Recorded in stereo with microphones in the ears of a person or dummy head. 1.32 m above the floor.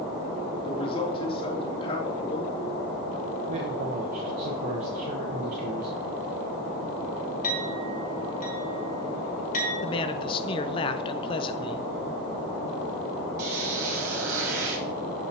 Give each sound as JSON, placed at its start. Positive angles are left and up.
{"t": 0.6, "sound": "a woman speaking", "side_deg": 30, "distance_m": 3.0}
{"t": 3.5, "sound": "a man speaking", "side_deg": -45, "distance_m": 1.0}
{"t": 7.4, "sound": "a clink", "side_deg": 50, "distance_m": 3.0}
{"t": 9.8, "sound": "a man speaking", "side_deg": 30, "distance_m": 0.8}
{"t": 13.4, "sound": "a squeak", "side_deg": -45, "distance_m": 5.5}